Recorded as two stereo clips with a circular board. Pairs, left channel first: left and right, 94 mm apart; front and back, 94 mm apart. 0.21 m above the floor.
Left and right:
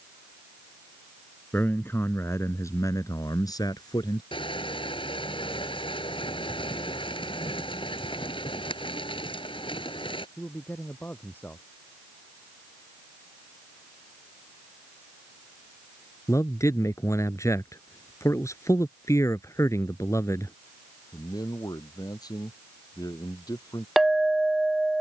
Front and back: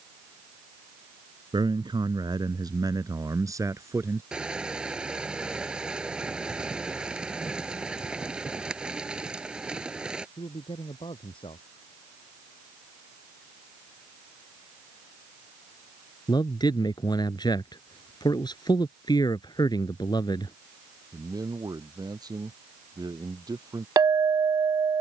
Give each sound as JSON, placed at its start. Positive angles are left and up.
{"t": 1.5, "sound": "a man speaking", "azimuth_deg": 155}
{"t": 4.3, "sound": "crushing", "azimuth_deg": 100}
{"t": 10.4, "sound": "a man speaking", "azimuth_deg": 20}
{"t": 16.3, "sound": "a man speaking", "azimuth_deg": 35}
{"t": 21.1, "sound": "a man speaking", "azimuth_deg": 135}
{"t": 24.0, "sound": "a clink", "azimuth_deg": 180}